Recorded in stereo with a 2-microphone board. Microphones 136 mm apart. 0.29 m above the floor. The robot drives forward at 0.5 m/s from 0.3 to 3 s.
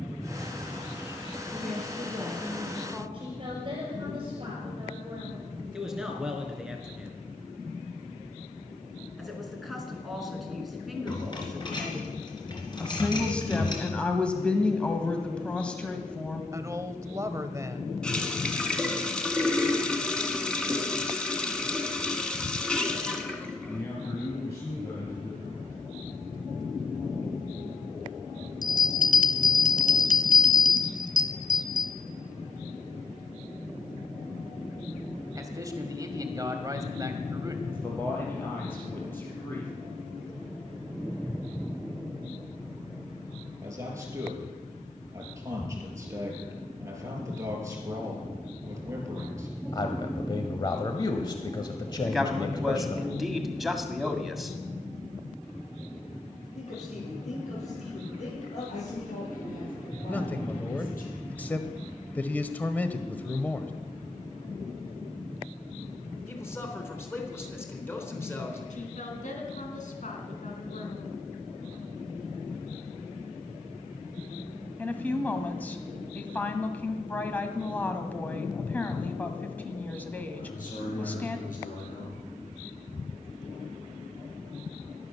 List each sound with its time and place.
1.5 s a woman speaking: centre (ahead or behind), 3 m
3.1 s a woman speaking: 35° right (ahead or behind), 6 m
5.7 s a man speaking: 5° right (ahead or behind), 3.5 m
9.2 s a woman speaking: centre (ahead or behind), 4 m
11.1 s a rattle: 30° left (ahead or behind), 3.5 m
12.8 s a woman speaking: 5° left (ahead or behind), 1.7 m
16.5 s a woman speaking: 25° right (ahead or behind), 1.2 m
18.0 s a running tap: 5° left (ahead or behind), 2.0 m
23.7 s a man speaking: 25° left (ahead or behind), 6.5 m
28.6 s a bell: 70° right (ahead or behind), 0.9 m
35.4 s a man speaking: 25° right (ahead or behind), 1.9 m
37.7 s a man speaking: 15° left (ahead or behind), 6.5 m
43.6 s a man speaking: 20° right (ahead or behind), 5 m
49.7 s a man speaking: 35° left (ahead or behind), 1.2 m
52.0 s a man speaking: centre (ahead or behind), 2 m
56.5 s a man speaking: 55° left (ahead or behind), 9 m
58.7 s a woman speaking: 80° left, 7 m
60.1 s a man speaking: 10° left (ahead or behind), 1.3 m
66.3 s a man speaking: 15° left (ahead or behind), 3.5 m
68.7 s a woman speaking: 65° left (ahead or behind), 3.5 m
74.8 s a woman speaking: 10° left (ahead or behind), 2.0 m
80.4 s a man speaking: 75° left (ahead or behind), 8.5 m